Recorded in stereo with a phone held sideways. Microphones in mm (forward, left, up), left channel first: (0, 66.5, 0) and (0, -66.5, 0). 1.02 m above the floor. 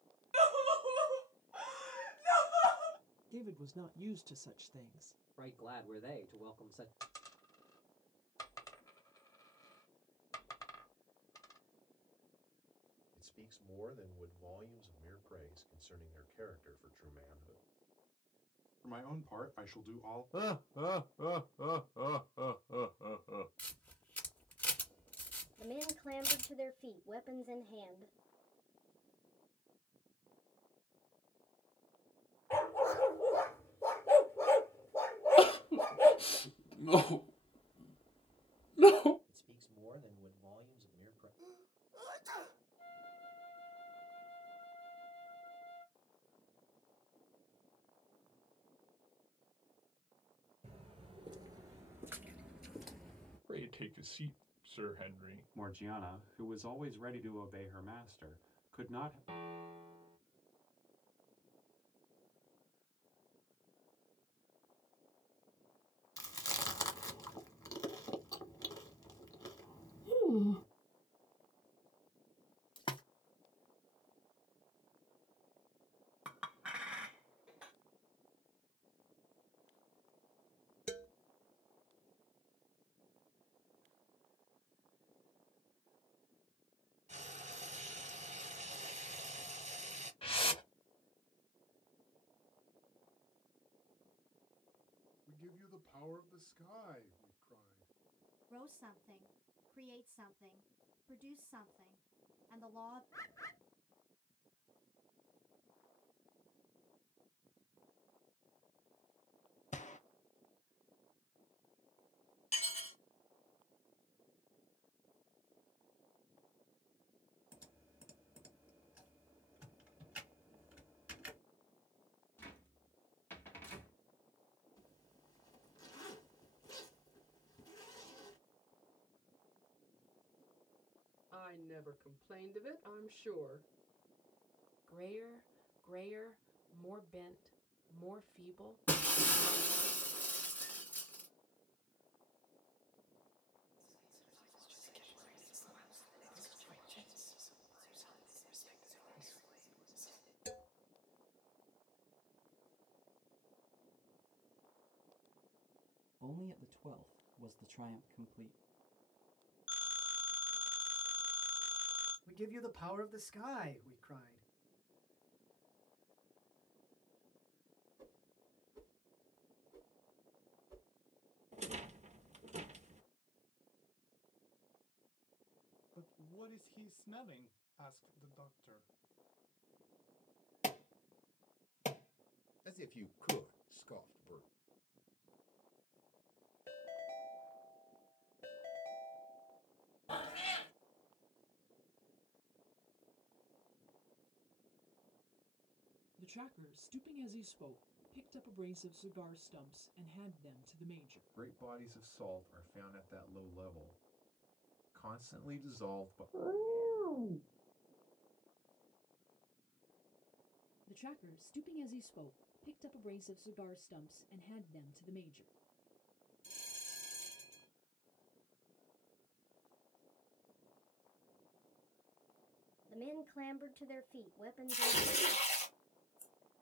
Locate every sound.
0.3 s a scream: 55° right (ahead or behind), 0.8 m; by 3.0 s 30° left (ahead or behind), 1.1 m
3.3 s a woman speaking: 25° right (ahead or behind), 0.5 m
5.4 s a man speaking: 15° left (ahead or behind), 1.0 m
7.0 s a dropped coin: 25° left (ahead or behind), 0.8 m
13.2 s a man speaking: 5° right (ahead or behind), 1.4 m
18.8 s a man speaking: 5° left (ahead or behind), 1.5 m
20.3 s laughter: 25° left (ahead or behind), 0.6 m
23.6 s a camera shutter: 10° left (ahead or behind), 1.6 m
25.6 s a woman speaking: 5° right (ahead or behind), 1.4 m
32.5 s a dog barking: 15° left (ahead or behind), 0.8 m
35.4 s crying: 40° left (ahead or behind), 0.7 m
39.3 s a man speaking: 40° right (ahead or behind), 1.2 m
41.4 s a sneeze: 30° right (ahead or behind), 0.7 m
42.8 s a flute: 45° left (ahead or behind), 0.7 m
50.6 s footsteps: 45° right (ahead or behind), 1.3 m; by 53.4 s 10° left (ahead or behind), 1.5 m
53.5 s a man speaking: 40° right (ahead or behind), 1.0 m
55.5 s a man speaking: 10° right (ahead or behind), 1.7 m
59.3 s a piano: 40° right (ahead or behind), 1.1 m
66.2 s chewing: 25° left (ahead or behind), 0.8 m
72.8 s a splash: 35° left (ahead or behind), 0.7 m
76.2 s a clink: 5° right (ahead or behind), 0.8 m
80.9 s a man speaking: 5° left (ahead or behind), 0.5 m
87.1 s frying: 55° right (ahead or behind), 1.2 m
90.2 s a whoosh: 40° left (ahead or behind), 0.8 m
95.3 s a man speaking: 5° left (ahead or behind), 1.4 m
98.5 s a woman speaking: 10° right (ahead or behind), 1.8 m
103.1 s a bird: 20° left (ahead or behind), 0.5 m
109.7 s a gunshot: 60° left (ahead or behind), 0.5 m
112.5 s dishes clattering: 50° left (ahead or behind), 0.9 m
117.5 s typing on a keyboard: 10° right (ahead or behind), 1.8 m
122.4 s a cupboard door: 15° left (ahead or behind), 1.6 m
124.8 s a zipper: 30° left (ahead or behind), 0.9 m
131.3 s a woman speaking: 10° right (ahead or behind), 1.4 m
134.9 s a woman speaking: 5° right (ahead or behind), 1.6 m
138.9 s breaking glass: 15° left (ahead or behind), 1.2 m
143.8 s whispering: 5° right (ahead or behind), 0.8 m
150.4 s a man speaking: 10° left (ahead or behind), 1.6 m
156.2 s a man speaking: 65° right (ahead or behind), 1.2 m
159.7 s a phone ringing: 5° right (ahead or behind), 1.4 m
162.3 s a man speaking: centre (ahead or behind), 1.5 m
168.0 s a whoosh: 25° right (ahead or behind), 1.4 m
171.5 s a rattle: 55° right (ahead or behind), 0.6 m
175.9 s a man speaking: 35° left (ahead or behind), 0.9 m
180.6 s an alarm: 60° left (ahead or behind), 0.8 m
182.7 s a man speaking: 70° left (ahead or behind), 0.7 m
186.7 s a ringtone: 20° left (ahead or behind), 1.2 m
190.1 s a cat meowing: 45° left (ahead or behind), 1.3 m
196.2 s a woman speaking: 45° right (ahead or behind), 1.1 m
201.4 s a man speaking: 15° right (ahead or behind), 1.8 m
206.3 s a cat meowing: 15° right (ahead or behind), 0.7 m
210.9 s a woman speaking: 70° left (ahead or behind), 0.5 m
216.4 s a bell: 55° right (ahead or behind), 1.2 m
222.9 s a woman speaking: 15° left (ahead or behind), 1.2 m
224.7 s tearing paper: 55° left (ahead or behind), 0.8 m